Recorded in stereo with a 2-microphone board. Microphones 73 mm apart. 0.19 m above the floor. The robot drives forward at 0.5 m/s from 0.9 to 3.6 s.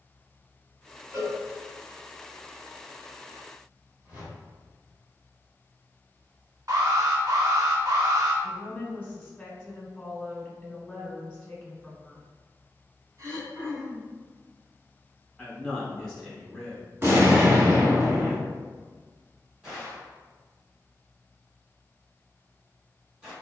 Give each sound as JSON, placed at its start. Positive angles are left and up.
{"t": 1.1, "sound": "a cowbell", "side_deg": -40, "distance_m": 1.9}
{"t": 4.0, "sound": "a whoosh", "side_deg": -20, "distance_m": 1.5}
{"t": 6.7, "sound": "an alarm", "side_deg": -50, "distance_m": 0.9}
{"t": 8.4, "sound": "a woman speaking", "side_deg": 25, "distance_m": 1.1}
{"t": 13.2, "sound": "throat clearing", "side_deg": -40, "distance_m": 0.8}
{"t": 15.4, "sound": "a man speaking", "side_deg": 10, "distance_m": 1.4}
{"t": 17.0, "sound": "an explosion", "side_deg": -35, "distance_m": 1.7}
{"t": 19.6, "sound": "a gunshot", "side_deg": -10, "distance_m": 1.6}